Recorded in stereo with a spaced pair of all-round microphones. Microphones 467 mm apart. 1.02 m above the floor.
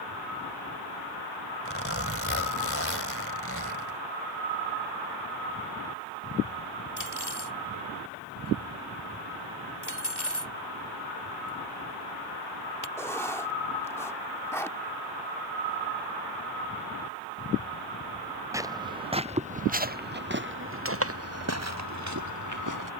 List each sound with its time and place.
1.6 s a zipper: 30° left (ahead or behind)
7.0 s cutlery clinking: 55° left (ahead or behind)
13.0 s writing: 5° left (ahead or behind)
18.5 s footsteps: 5° right (ahead or behind); by 22.9 s 40° right (ahead or behind)